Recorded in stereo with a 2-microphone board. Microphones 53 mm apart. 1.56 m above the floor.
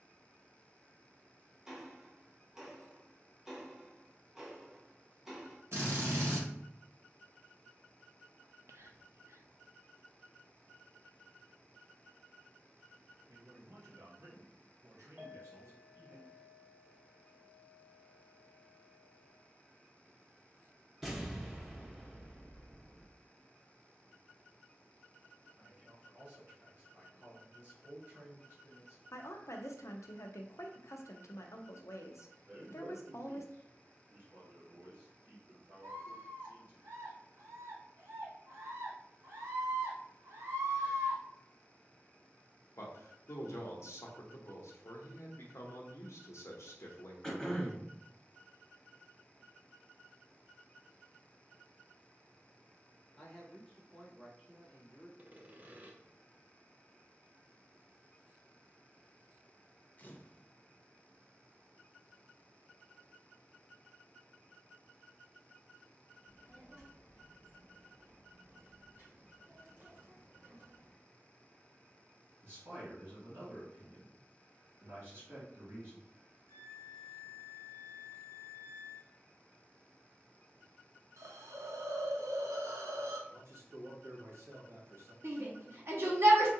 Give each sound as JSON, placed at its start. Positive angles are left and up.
{"t": 1.7, "sound": "ticking", "side_deg": -10, "distance_m": 0.7}
{"t": 5.7, "sound": "a drill", "side_deg": -60, "distance_m": 1.5}
{"t": 8.4, "sound": "whispering", "side_deg": -60, "distance_m": 0.5}
{"t": 13.3, "sound": "a man speaking", "side_deg": -80, "distance_m": 1.1}
{"t": 15.2, "sound": "a clink", "side_deg": -35, "distance_m": 1.6}
{"t": 21.0, "sound": "an explosion", "side_deg": -5, "distance_m": 0.9}
{"t": 25.6, "sound": "a man speaking", "side_deg": -45, "distance_m": 1.4}
{"t": 29.1, "sound": "a woman speaking", "side_deg": 75, "distance_m": 0.6}
{"t": 32.5, "sound": "a man speaking", "side_deg": -60, "distance_m": 1.6}
{"t": 35.8, "sound": "a scream", "side_deg": -80, "distance_m": 1.2}
{"t": 42.8, "sound": "a man speaking", "side_deg": 65, "distance_m": 0.9}
{"t": 47.2, "sound": "throat clearing", "side_deg": 10, "distance_m": 0.8}
{"t": 53.1, "sound": "a man speaking", "side_deg": 10, "distance_m": 1.4}
{"t": 55.2, "sound": "sawing", "side_deg": -30, "distance_m": 0.5}
{"t": 60.0, "sound": "a camera shutter", "side_deg": 30, "distance_m": 0.6}
{"t": 66.2, "sound": "a child speaking", "side_deg": -35, "distance_m": 2.0}
{"t": 72.4, "sound": "a man speaking", "side_deg": -55, "distance_m": 2.0}
{"t": 76.5, "sound": "a violin", "side_deg": 75, "distance_m": 0.6}
{"t": 81.2, "sound": "a hiss", "side_deg": -80, "distance_m": 0.6}
{"t": 83.3, "sound": "a man speaking", "side_deg": -60, "distance_m": 1.6}
{"t": 85.2, "sound": "a shout", "side_deg": -55, "distance_m": 1.2}